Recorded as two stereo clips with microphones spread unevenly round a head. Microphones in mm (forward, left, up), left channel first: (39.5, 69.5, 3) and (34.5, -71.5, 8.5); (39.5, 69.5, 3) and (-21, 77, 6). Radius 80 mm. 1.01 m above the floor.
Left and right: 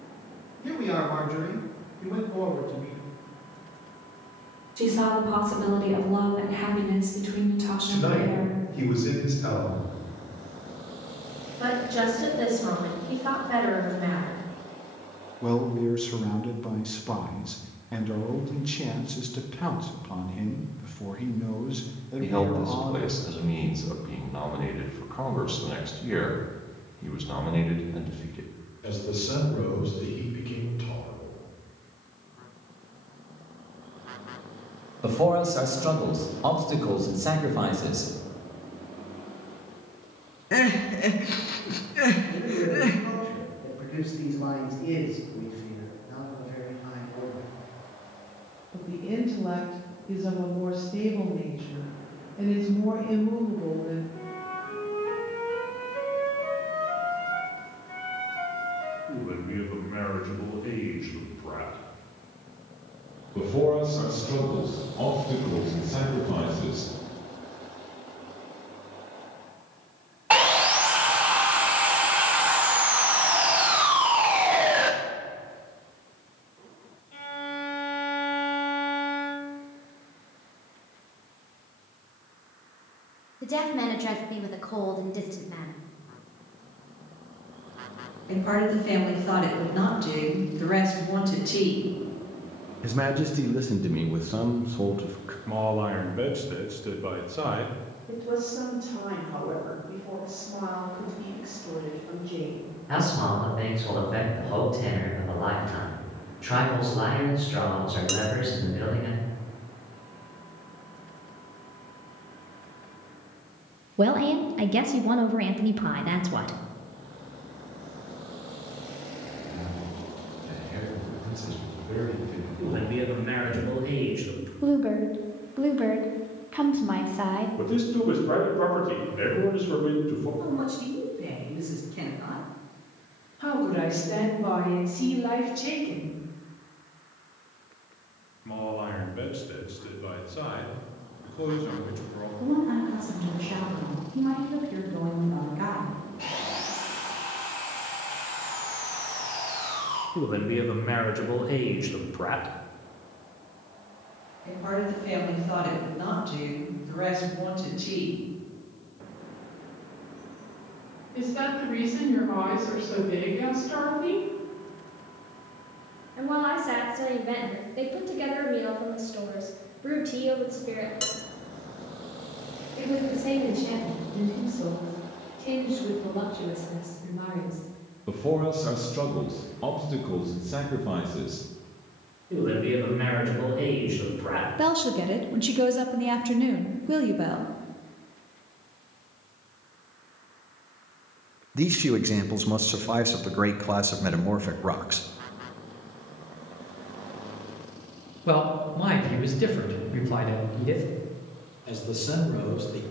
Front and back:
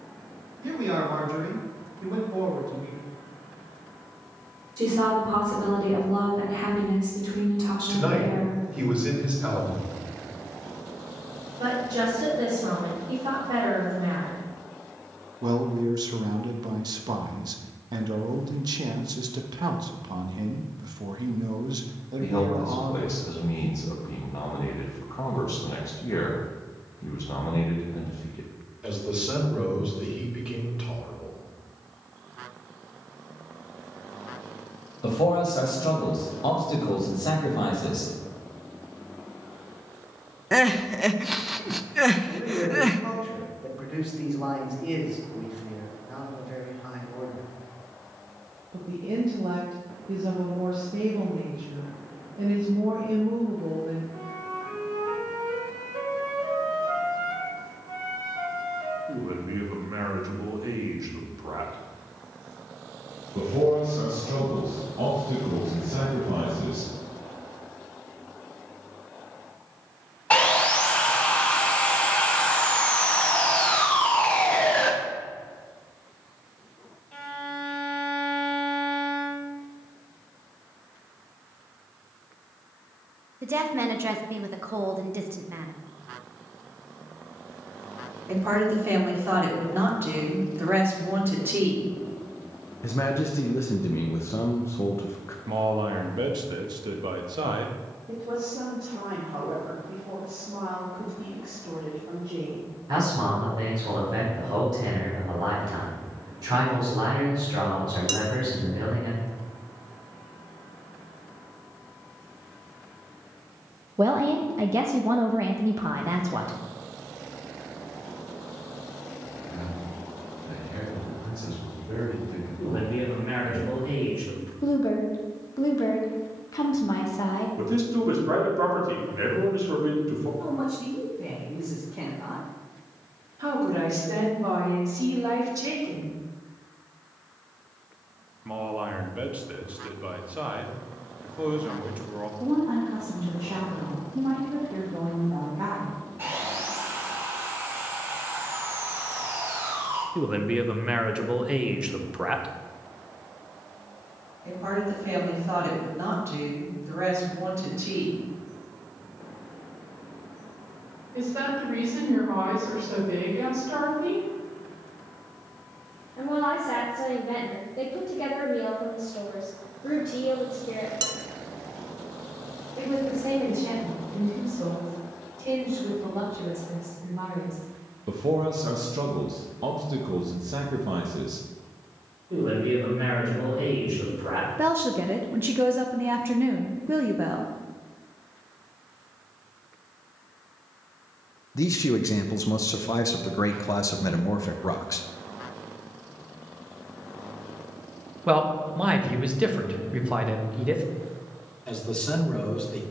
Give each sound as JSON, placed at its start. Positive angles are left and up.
{"t": 0.6, "sound": "a man speaking", "azimuth_deg": 165, "distance_m": 2.5}
{"t": 4.8, "sound": "a woman speaking", "azimuth_deg": -150, "distance_m": 3.5}
{"t": 7.9, "sound": "a man speaking", "azimuth_deg": 100, "distance_m": 2.5}
{"t": 11.6, "sound": "a woman speaking", "azimuth_deg": -160, "distance_m": 2.0}
{"t": 15.4, "sound": "a man speaking", "azimuth_deg": 175, "distance_m": 0.8}
{"t": 22.2, "sound": "a man speaking", "azimuth_deg": 5, "distance_m": 1.0}
{"t": 28.8, "sound": "a man speaking", "azimuth_deg": 100, "distance_m": 2.5}
{"t": 35.0, "sound": "a man speaking", "azimuth_deg": -25, "distance_m": 1.5}
{"t": 40.5, "sound": "crying", "azimuth_deg": 85, "distance_m": 0.6}
{"t": 42.3, "sound": "a man speaking", "azimuth_deg": 90, "distance_m": 2.5}
{"t": 48.7, "sound": "a woman speaking", "azimuth_deg": 175, "distance_m": 1.0}
{"t": 54.1, "sound": "a flute", "azimuth_deg": 170, "distance_m": 1.8}
{"t": 59.1, "sound": "a man speaking", "azimuth_deg": 155, "distance_m": 1.5}
{"t": 63.4, "sound": "a man speaking", "azimuth_deg": 175, "distance_m": 3.0}
{"t": 70.3, "sound": "sawing", "azimuth_deg": -25, "distance_m": 0.7}
{"t": 77.1, "sound": "a violin", "azimuth_deg": 70, "distance_m": 2.5}
{"t": 83.4, "sound": "a woman speaking", "azimuth_deg": 145, "distance_m": 0.9}
{"t": 88.3, "sound": "a woman speaking", "azimuth_deg": 120, "distance_m": 2.5}
{"t": 92.8, "sound": "a man speaking", "azimuth_deg": -20, "distance_m": 0.6}
{"t": 95.5, "sound": "a man speaking", "azimuth_deg": -165, "distance_m": 0.8}
{"t": 98.1, "sound": "a woman speaking", "azimuth_deg": -160, "distance_m": 1.9}
{"t": 102.9, "sound": "a man speaking", "azimuth_deg": 180, "distance_m": 3.0}
{"t": 108.1, "sound": "dishes clattering", "azimuth_deg": 180, "distance_m": 0.7}
{"t": 114.0, "sound": "a woman speaking", "azimuth_deg": -130, "distance_m": 0.6}
{"t": 119.5, "sound": "a man speaking", "azimuth_deg": -150, "distance_m": 3.0}
{"t": 122.6, "sound": "a man speaking", "azimuth_deg": -120, "distance_m": 2.5}
{"t": 124.6, "sound": "a woman speaking", "azimuth_deg": -15, "distance_m": 1.2}
{"t": 127.6, "sound": "a man speaking", "azimuth_deg": 145, "distance_m": 2.5}
{"t": 130.4, "sound": "a man speaking", "azimuth_deg": -115, "distance_m": 1.5}
{"t": 133.4, "sound": "a woman speaking", "azimuth_deg": 150, "distance_m": 3.0}
{"t": 138.4, "sound": "a man speaking", "azimuth_deg": 105, "distance_m": 1.4}
{"t": 142.4, "sound": "a woman speaking", "azimuth_deg": -130, "distance_m": 1.1}
{"t": 146.2, "sound": "sawing", "azimuth_deg": 120, "distance_m": 1.9}
{"t": 150.2, "sound": "a man speaking", "azimuth_deg": 115, "distance_m": 0.8}
{"t": 154.4, "sound": "a woman speaking", "azimuth_deg": 135, "distance_m": 3.5}
{"t": 161.1, "sound": "a woman speaking", "azimuth_deg": 140, "distance_m": 4.0}
{"t": 166.2, "sound": "a woman speaking", "azimuth_deg": -50, "distance_m": 1.3}
{"t": 171.0, "sound": "dishes clattering", "azimuth_deg": 175, "distance_m": 0.8}
{"t": 172.8, "sound": "a woman speaking", "azimuth_deg": 155, "distance_m": 3.5}
{"t": 178.1, "sound": "a man speaking", "azimuth_deg": 180, "distance_m": 0.7}
{"t": 182.3, "sound": "a man speaking", "azimuth_deg": -170, "distance_m": 3.0}
{"t": 184.6, "sound": "a woman speaking", "azimuth_deg": -135, "distance_m": 0.6}
{"t": 191.6, "sound": "a man speaking", "azimuth_deg": -20, "distance_m": 0.6}
{"t": 198.3, "sound": "a man speaking", "azimuth_deg": 100, "distance_m": 1.3}
{"t": 201.7, "sound": "a man speaking", "azimuth_deg": 70, "distance_m": 2.0}